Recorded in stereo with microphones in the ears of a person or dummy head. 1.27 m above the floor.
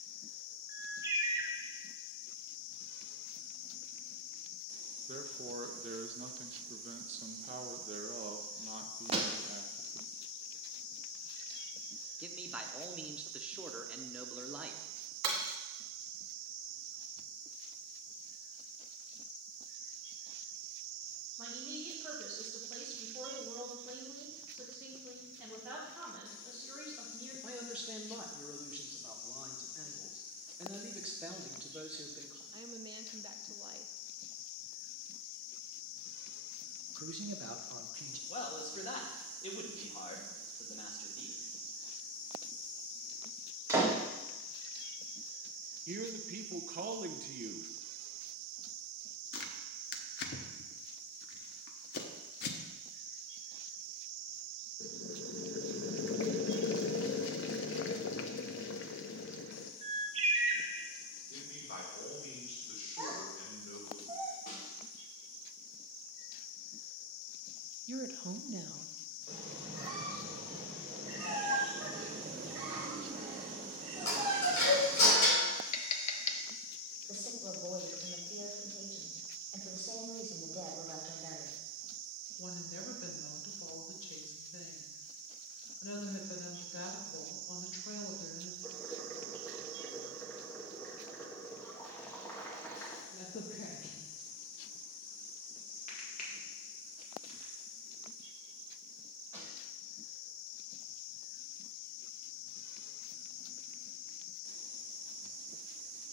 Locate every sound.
0.7 s a bird: 20° right (ahead or behind), 0.8 m
5.1 s a man speaking: 35° right (ahead or behind), 0.6 m
9.1 s a pop: 30° right (ahead or behind), 0.9 m
12.2 s a man speaking: 5° right (ahead or behind), 0.7 m
15.2 s breaking glass: 60° right (ahead or behind), 1.7 m
21.4 s a woman speaking: 5° right (ahead or behind), 1.8 m
27.4 s a man speaking: 5° right (ahead or behind), 1.4 m
32.5 s a woman speaking: 25° right (ahead or behind), 0.6 m
37.0 s a man speaking: 75° right (ahead or behind), 0.7 m
38.3 s a man speaking: 40° left (ahead or behind), 1.3 m
43.7 s a door slam: 15° right (ahead or behind), 2.0 m
45.9 s a man speaking: 45° right (ahead or behind), 0.8 m
49.3 s tearing paper: 60° left (ahead or behind), 0.9 m
54.8 s boiling: 70° left (ahead or behind), 0.5 m
59.8 s a bird: 35° right (ahead or behind), 0.9 m
61.3 s a man speaking: 70° left (ahead or behind), 4 m
63.0 s a child speaking: 15° right (ahead or behind), 1.3 m
64.5 s a snare drum: 55° left (ahead or behind), 2.5 m
67.9 s a woman speaking: 60° right (ahead or behind), 0.6 m
69.3 s a squeak: 35° right (ahead or behind), 2 m
74.0 s a chime: 75° left (ahead or behind), 4 m
75.7 s tapping: 45° left (ahead or behind), 1.0 m
77.1 s a woman speaking: 15° right (ahead or behind), 4 m
82.4 s a woman speaking: 80° left, 1.6 m
88.6 s boiling: 5° left (ahead or behind), 1.6 m
93.1 s a crack: 45° left (ahead or behind), 1.7 m
99.3 s a pop: 20° right (ahead or behind), 4.5 m